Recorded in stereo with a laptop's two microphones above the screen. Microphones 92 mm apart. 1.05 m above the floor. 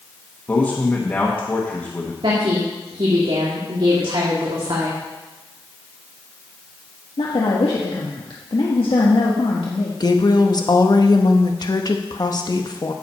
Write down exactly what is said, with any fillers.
Those whom it now tortures with... Becky, he began, and gave a tired little sigh. Not that I wish it to come out. The man has done no harm to me. Gabriel was already among the turgid prostate form.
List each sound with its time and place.
0.5 s a man speaking: 20° left (ahead or behind), 1.1 m
2.2 s a woman speaking: 65° right (ahead or behind), 2.0 m
7.2 s a woman speaking: 65° left (ahead or behind), 1.4 m
10.0 s a woman speaking: 45° left (ahead or behind), 1.2 m